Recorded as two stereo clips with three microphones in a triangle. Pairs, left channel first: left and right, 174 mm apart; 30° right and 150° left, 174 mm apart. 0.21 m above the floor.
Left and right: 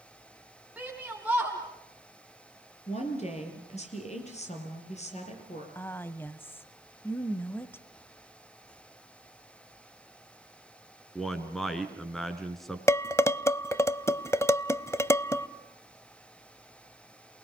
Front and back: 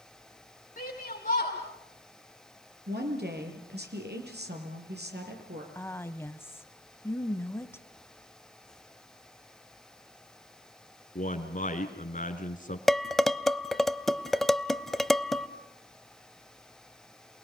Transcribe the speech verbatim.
Leave me alone! One day, as he ate someone, he sat at work. Ah, yes. You know it? One might imagine something.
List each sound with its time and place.
0.8 s a shout: 10° right, 2.5 m
2.9 s a woman speaking: 140° left, 6 m
5.8 s a woman speaking: 30° left, 1.0 m
11.2 s a man speaking: straight ahead, 3.5 m
12.9 s dishes clattering: 55° left, 0.6 m